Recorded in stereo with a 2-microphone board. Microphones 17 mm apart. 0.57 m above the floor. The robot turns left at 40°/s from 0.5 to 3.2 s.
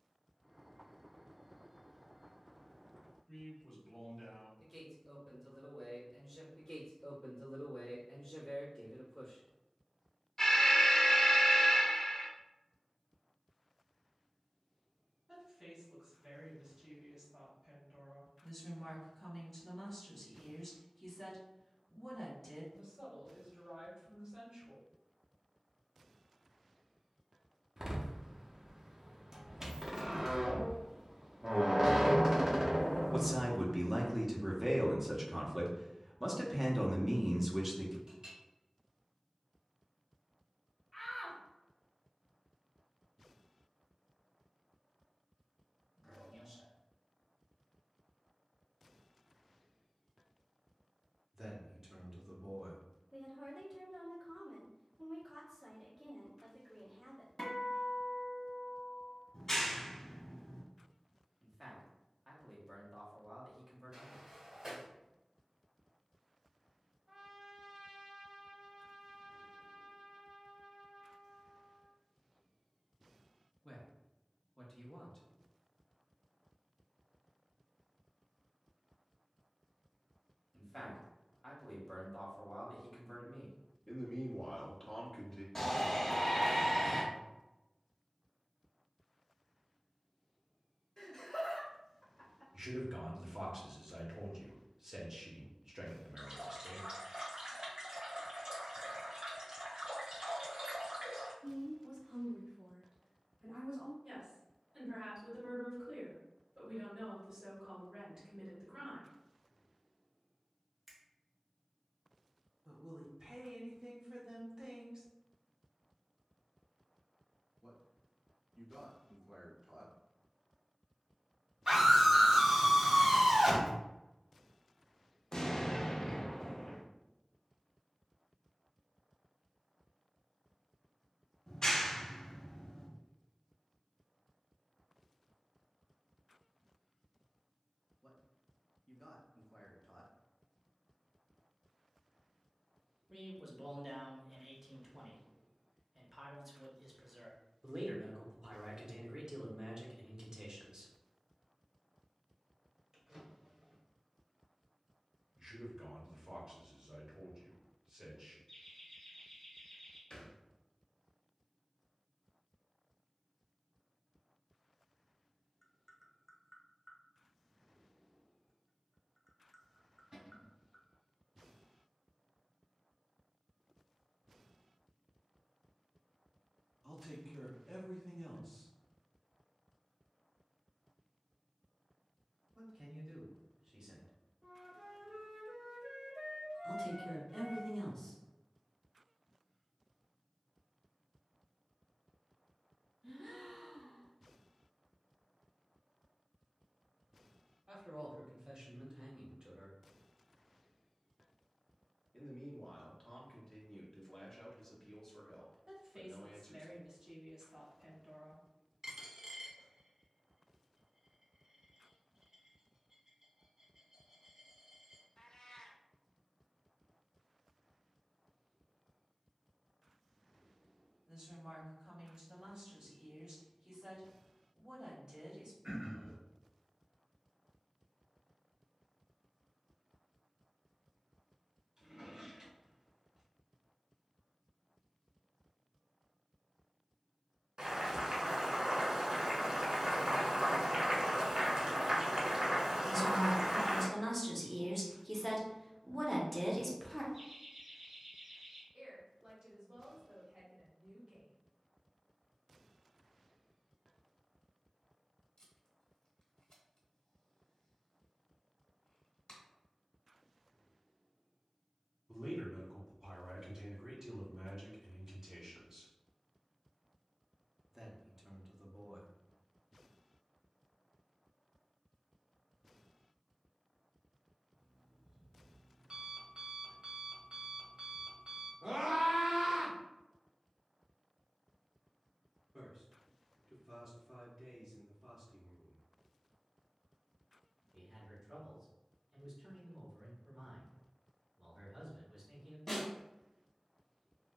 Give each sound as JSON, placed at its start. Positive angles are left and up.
{"t": 3.3, "sound": "a man speaking", "side_deg": 25, "distance_m": 1.2}
{"t": 4.6, "sound": "a man speaking", "side_deg": 5, "distance_m": 0.8}
{"t": 6.6, "sound": "a man speaking", "side_deg": 25, "distance_m": 1.2}
{"t": 10.4, "sound": "an alarm", "side_deg": 25, "distance_m": 0.6}
{"t": 15.3, "sound": "a woman speaking", "side_deg": -25, "distance_m": 1.8}
{"t": 18.4, "sound": "a woman speaking", "side_deg": 10, "distance_m": 1.5}
{"t": 22.7, "sound": "a woman speaking", "side_deg": -55, "distance_m": 1.9}
{"t": 27.8, "sound": "a door slam", "side_deg": -30, "distance_m": 0.6}
{"t": 33.1, "sound": "a man speaking", "side_deg": -10, "distance_m": 0.6}
{"t": 38.1, "sound": "a clink", "side_deg": -45, "distance_m": 1.3}
{"t": 40.9, "sound": "a shout", "side_deg": 5, "distance_m": 0.8}
{"t": 46.0, "sound": "a man speaking", "side_deg": -25, "distance_m": 1.1}
{"t": 51.3, "sound": "a man speaking", "side_deg": -25, "distance_m": 0.8}
{"t": 53.1, "sound": "a woman speaking", "side_deg": -5, "distance_m": 1.3}
{"t": 57.4, "sound": "a guitar", "side_deg": 35, "distance_m": 1.1}
{"t": 59.3, "sound": "a clap", "side_deg": 20, "distance_m": 1.0}
{"t": 61.4, "sound": "a man speaking", "side_deg": -5, "distance_m": 0.9}
{"t": 63.9, "sound": "a sliding door", "side_deg": -30, "distance_m": 1.5}
{"t": 67.1, "sound": "a trumpet", "side_deg": -25, "distance_m": 0.5}
{"t": 73.6, "sound": "a man speaking", "side_deg": 30, "distance_m": 0.8}
{"t": 80.5, "sound": "a man speaking", "side_deg": 20, "distance_m": 1.1}
{"t": 83.9, "sound": "a man speaking", "side_deg": 35, "distance_m": 1.0}
{"t": 85.5, "sound": "a shout", "side_deg": 25, "distance_m": 1.5}
{"t": 91.0, "sound": "laughter", "side_deg": 40, "distance_m": 1.1}
{"t": 92.5, "sound": "a man speaking", "side_deg": -30, "distance_m": 0.7}
{"t": 96.2, "sound": "a running tap", "side_deg": -70, "distance_m": 1.4}
{"t": 101.4, "sound": "a woman speaking", "side_deg": -60, "distance_m": 1.5}
{"t": 104.0, "sound": "a woman speaking", "side_deg": -30, "distance_m": 1.8}
{"t": 110.9, "sound": "a finger snap", "side_deg": -5, "distance_m": 0.7}
{"t": 112.7, "sound": "a woman speaking", "side_deg": -50, "distance_m": 0.9}
{"t": 117.6, "sound": "a man speaking", "side_deg": -40, "distance_m": 1.1}
{"t": 121.7, "sound": "a scream", "side_deg": -60, "distance_m": 1.8}
{"t": 125.3, "sound": "an explosion", "side_deg": 55, "distance_m": 0.6}
{"t": 131.5, "sound": "a clap", "side_deg": 50, "distance_m": 0.7}
{"t": 138.0, "sound": "a man speaking", "side_deg": 15, "distance_m": 0.6}
{"t": 143.1, "sound": "a man speaking", "side_deg": -15, "distance_m": 0.7}
{"t": 147.6, "sound": "a man speaking", "side_deg": -45, "distance_m": 0.8}
{"t": 152.9, "sound": "a drawer", "side_deg": -25, "distance_m": 1.2}
{"t": 155.4, "sound": "a man speaking", "side_deg": -40, "distance_m": 1.2}
{"t": 158.5, "sound": "laughter", "side_deg": 30, "distance_m": 0.7}
{"t": 160.1, "sound": "a thud", "side_deg": 75, "distance_m": 0.7}
{"t": 165.6, "sound": "tapping", "side_deg": 20, "distance_m": 0.6}
{"t": 170.1, "sound": "a cupboard door", "side_deg": -65, "distance_m": 1.9}
{"t": 176.8, "sound": "a man speaking", "side_deg": 5, "distance_m": 1.0}
{"t": 182.6, "sound": "a man speaking", "side_deg": -50, "distance_m": 1.1}
{"t": 184.4, "sound": "a flute", "side_deg": -35, "distance_m": 0.7}
{"t": 186.6, "sound": "a man speaking", "side_deg": 40, "distance_m": 1.7}
{"t": 193.0, "sound": "a gasp", "side_deg": -15, "distance_m": 1.2}
{"t": 197.7, "sound": "a man speaking", "side_deg": -60, "distance_m": 1.1}
{"t": 202.1, "sound": "a man speaking", "side_deg": 35, "distance_m": 0.9}
{"t": 205.7, "sound": "a woman speaking", "side_deg": -35, "distance_m": 1.0}
{"t": 208.8, "sound": "a dropped coin", "side_deg": -30, "distance_m": 0.7}
{"t": 215.2, "sound": "a cat meowing", "side_deg": 55, "distance_m": 0.5}
{"t": 221.1, "sound": "a woman speaking", "side_deg": -50, "distance_m": 1.8}
{"t": 225.6, "sound": "throat clearing", "side_deg": -55, "distance_m": 1.7}
{"t": 231.8, "sound": "a drawer", "side_deg": -40, "distance_m": 1.9}
{"t": 237.6, "sound": "boiling", "side_deg": -65, "distance_m": 0.9}
{"t": 242.8, "sound": "a woman speaking", "side_deg": 0, "distance_m": 0.7}
{"t": 247.1, "sound": "laughter", "side_deg": -30, "distance_m": 0.8}
{"t": 248.7, "sound": "a woman speaking", "side_deg": -60, "distance_m": 1.7}
{"t": 255.4, "sound": "tape being pulled", "side_deg": 65, "distance_m": 0.9}
{"t": 262.1, "sound": "a man speaking", "side_deg": -35, "distance_m": 1.4}
{"t": 267.7, "sound": "a man speaking", "side_deg": -20, "distance_m": 0.6}
{"t": 274.6, "sound": "an alarm clock", "side_deg": -70, "distance_m": 1.2}
{"t": 278.6, "sound": "a scream", "side_deg": -45, "distance_m": 1.2}
{"t": 282.5, "sound": "a man speaking", "side_deg": -30, "distance_m": 1.5}
{"t": 287.7, "sound": "a man speaking", "side_deg": -20, "distance_m": 1.3}
{"t": 292.7, "sound": "a snare drum", "side_deg": 20, "distance_m": 1.5}